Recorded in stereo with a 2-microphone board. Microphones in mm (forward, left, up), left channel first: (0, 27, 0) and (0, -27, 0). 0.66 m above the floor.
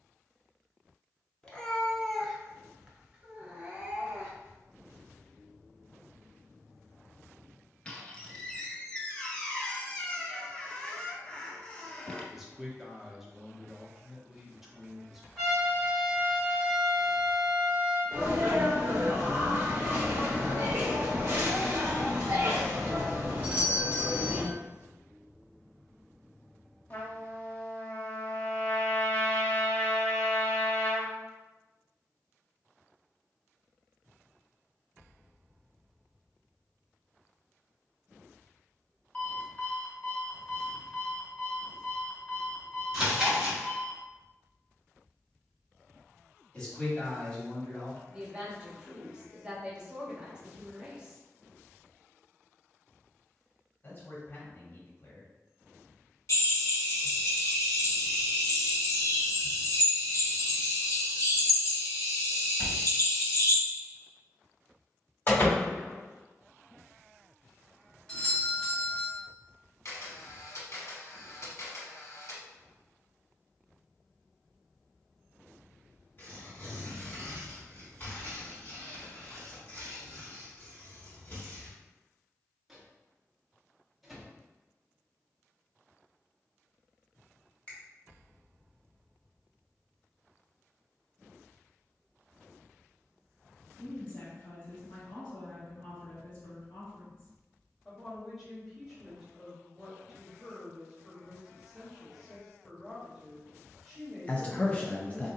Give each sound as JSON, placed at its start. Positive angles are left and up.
{"t": 1.4, "sound": "a cat meowing", "side_deg": 15, "distance_m": 0.8}
{"t": 7.8, "sound": "a squeak", "side_deg": 20, "distance_m": 1.0}
{"t": 12.3, "sound": "a man speaking", "side_deg": -5, "distance_m": 0.8}
{"t": 15.4, "sound": "a trumpet", "side_deg": 10, "distance_m": 1.2}
{"t": 18.1, "sound": "a sneeze", "side_deg": -40, "distance_m": 0.8}
{"t": 23.4, "sound": "a doorbell", "side_deg": -20, "distance_m": 1.8}
{"t": 26.9, "sound": "a trumpet", "side_deg": 30, "distance_m": 0.7}
{"t": 39.1, "sound": "an alarm clock", "side_deg": 20, "distance_m": 1.1}
{"t": 42.9, "sound": "chewing", "side_deg": -5, "distance_m": 1.7}
{"t": 46.5, "sound": "a man speaking", "side_deg": 15, "distance_m": 1.7}
{"t": 48.1, "sound": "a woman speaking", "side_deg": -15, "distance_m": 1.2}
{"t": 53.8, "sound": "a man speaking", "side_deg": 40, "distance_m": 2.0}
{"t": 56.3, "sound": "a drill", "side_deg": 70, "distance_m": 1.4}
{"t": 62.6, "sound": "a cupboard door", "side_deg": 45, "distance_m": 1.2}
{"t": 65.3, "sound": "a door slam", "side_deg": 35, "distance_m": 1.8}
{"t": 68.1, "sound": "a doorbell", "side_deg": 15, "distance_m": 1.4}
{"t": 69.8, "sound": "a camera shutter", "side_deg": 65, "distance_m": 1.1}
{"t": 76.2, "sound": "tearing paper", "side_deg": 40, "distance_m": 1.6}
{"t": 82.7, "sound": "a microwave", "side_deg": 0, "distance_m": 1.0}
{"t": 87.7, "sound": "a finger snap", "side_deg": 30, "distance_m": 1.6}
{"t": 93.8, "sound": "a woman speaking", "side_deg": 40, "distance_m": 1.3}
{"t": 97.8, "sound": "a woman speaking", "side_deg": 0, "distance_m": 1.1}
{"t": 104.3, "sound": "a man speaking", "side_deg": 25, "distance_m": 0.6}